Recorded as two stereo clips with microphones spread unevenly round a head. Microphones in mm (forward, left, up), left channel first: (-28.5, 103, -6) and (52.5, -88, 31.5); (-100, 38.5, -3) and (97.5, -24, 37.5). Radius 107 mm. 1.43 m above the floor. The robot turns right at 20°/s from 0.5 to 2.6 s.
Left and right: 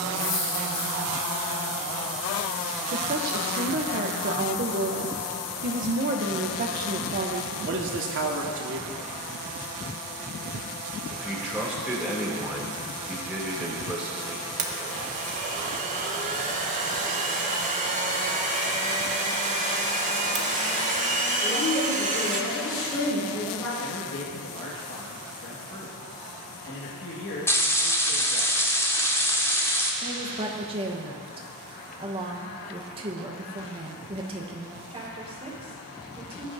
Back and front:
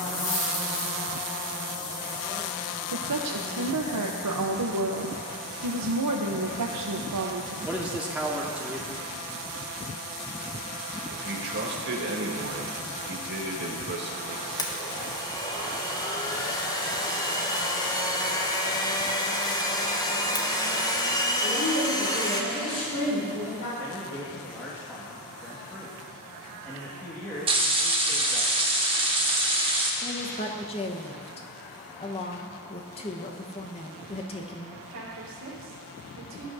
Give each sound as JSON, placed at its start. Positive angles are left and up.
{"t": 0.1, "sound": "a dropped coin", "azimuth_deg": 135, "distance_m": 5.0}
{"t": 2.9, "sound": "a woman speaking", "azimuth_deg": -15, "distance_m": 0.8}
{"t": 7.7, "sound": "a man speaking", "azimuth_deg": -105, "distance_m": 1.5}
{"t": 11.1, "sound": "a man speaking", "azimuth_deg": 20, "distance_m": 2.5}
{"t": 14.6, "sound": "a blender", "azimuth_deg": -120, "distance_m": 0.9}
{"t": 21.4, "sound": "a woman speaking", "azimuth_deg": -170, "distance_m": 4.0}
{"t": 23.8, "sound": "a man speaking", "azimuth_deg": 80, "distance_m": 1.8}
{"t": 27.5, "sound": "frying", "azimuth_deg": 25, "distance_m": 1.3}
{"t": 30.0, "sound": "a woman speaking", "azimuth_deg": -130, "distance_m": 1.0}
{"t": 34.9, "sound": "a woman speaking", "azimuth_deg": 0, "distance_m": 3.5}